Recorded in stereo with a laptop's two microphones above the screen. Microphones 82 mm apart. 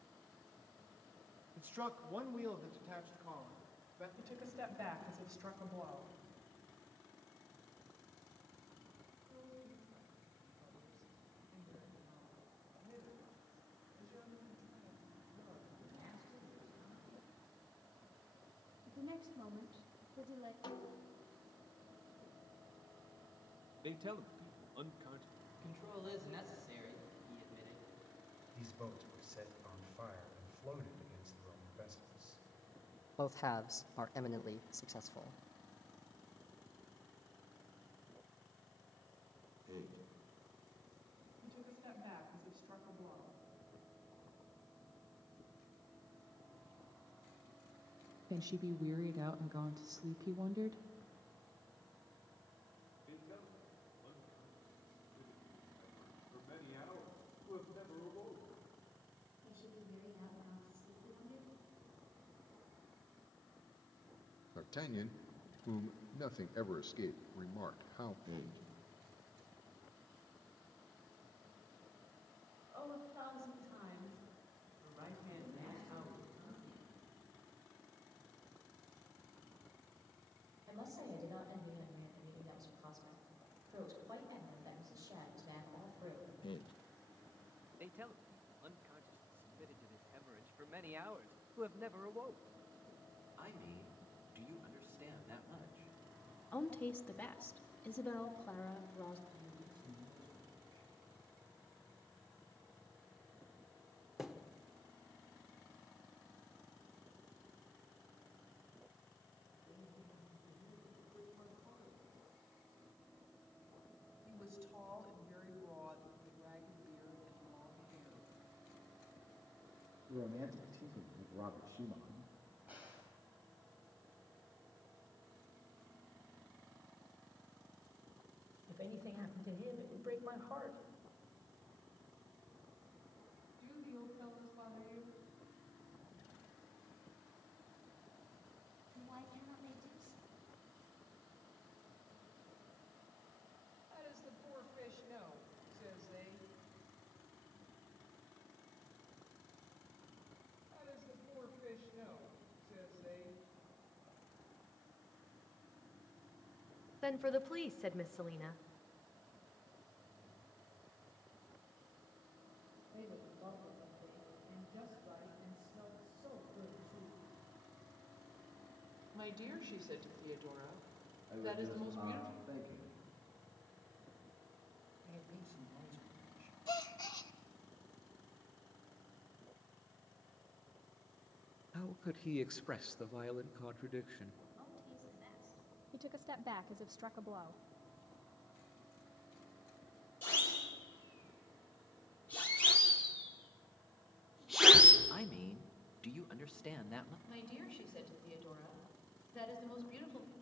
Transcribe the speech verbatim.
It struck one wheel of the detached car. He took a step back as if struck a blow. The next moment, the delay. Intelligent people, unconscious. Control is necessary, he admitted. These boats were set on fire and floated against the Roman vessels. Both halves are eminently successful. Hey. He took a step back as if struck a blow. Can she be wearied out and gone to sleep, he wondered? For many hours, who have never awoke. Can she be wearied out and gone to sleep, he wondered? D'Artagnan, whom nothing ever escaped, remarked how and oh, a thousand times. The right hand man out with nothing. I must say I did not envy young man anything that was a prospect, for it was quite evident that Missus Shedd was mad all through. And they tell us people unconsciously submitted to this hemorrhage for many hours, who have never awoke. I mean, do you understand that much? Own taste the best. Isabel, Clara, Rosalind. He was tall and very broad, with a ragged beard and long hair. Romantic, too, with Robert Schumann. If anything happened to him, it would break my heart. Do the old fellows bother you? And why cannot they do so? How does the poor fish know, says they. How does the poor fish know, says they. Send for the police, said Miss Selina. They look lovely, don't they? And just right, and smell so good, too. My dear, she said to Theodora, I that is just, the most uh, beautiful. Thinking. They have been some noise creation. How could he express the violent contradiction? Own taste the best. He took a step back as if struck a blow. I mean, do you understand that much? My dear, she said to Theodora, that is the most beautiful.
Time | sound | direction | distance
1.6 | a man speaking | 25° right (ahead or behind) | 1.0 m
4.2 | a woman speaking | 45° right (ahead or behind) | 5.5 m
9.2 | a woman speaking | 45° right (ahead or behind) | 6.5 m
15.7 | a man speaking | 75° right (ahead or behind) | 9 m
18.9 | a woman speaking | 70° right (ahead or behind) | 2 m
20.6 | a snare drum | 70° left (ahead or behind) | 1.9 m
23.8 | a man speaking | 80° right | 1.0 m
25.6 | a man speaking | 50° right (ahead or behind) | 9.5 m
28.5 | a man speaking | 20° right (ahead or behind) | 5 m
33.2 | a man speaking | 40° left (ahead or behind) | 0.6 m
39.7 | a man speaking | 45° right (ahead or behind) | 2.5 m
41.4 | a woman speaking | 75° right (ahead or behind) | 6.5 m
48.3 | a woman speaking | 50° right (ahead or behind) | 0.6 m
53.1 | a man speaking | 30° left (ahead or behind) | 3.5 m
59.4 | a woman speaking | 30° right (ahead or behind) | 8.5 m
64.5 | a man speaking | 55° left (ahead or behind) | 0.9 m
68.2 | a man speaking | 65° right (ahead or behind) | 1.3 m
72.7 | a woman speaking | 35° right (ahead or behind) | 4.5 m
75.3 | a man speaking | 55° right (ahead or behind) | 9.5 m
80.7 | a woman speaking | 50° right (ahead or behind) | 5.5 m
86.4 | a man speaking | 80° left | 0.6 m
87.8 | a man speaking | 25° right (ahead or behind) | 0.9 m
93.4 | a man speaking | 30° right (ahead or behind) | 2.5 m
96.5 | a woman speaking | 15° left (ahead or behind) | 1.7 m
99.3 | a man speaking | 70° right (ahead or behind) | 5.5 m
104.2 | a thud | 5° right (ahead or behind) | 1.6 m
109.5 | a man speaking | 45° right (ahead or behind) | 10 m
114.2 | a woman speaking | 30° right (ahead or behind) | 5.5 m
120.1 | a man speaking | 50° right (ahead or behind) | 2.5 m
122.7 | a crack | 20° right (ahead or behind) | 4.5 m
128.7 | a man speaking | 45° right (ahead or behind) | 4.5 m
133.6 | a woman speaking | 75° right (ahead or behind) | 7.5 m
138.9 | a woman speaking | 60° right (ahead or behind) | 5.5 m
143.9 | a woman speaking | 45° right (ahead or behind) | 5.5 m
150.7 | a woman speaking | 35° right (ahead or behind) | 5 m
157.0 | a woman speaking | 5° left (ahead or behind) | 0.7 m
162.9 | a woman speaking | 70° right (ahead or behind) | 4 m
169.1 | a woman speaking | 65° right (ahead or behind) | 3.5 m
171.3 | a man speaking | 60° right (ahead or behind) | 2.5 m
175.0 | a man speaking | 30° right (ahead or behind) | 4.5 m
176.7 | a gasp | 55° left (ahead or behind) | 0.9 m
181.7 | a man speaking | 10° left (ahead or behind) | 0.7 m
184.6 | a woman speaking | 30° right (ahead or behind) | 8.5 m
185.9 | a woman speaking | 55° right (ahead or behind) | 0.6 m
190.2 | a siren | 30° left (ahead or behind) | 7 m
195.1 | a man speaking | 10° left (ahead or behind) | 1.4 m
197.3 | a woman speaking | 15° left (ahead or behind) | 4 m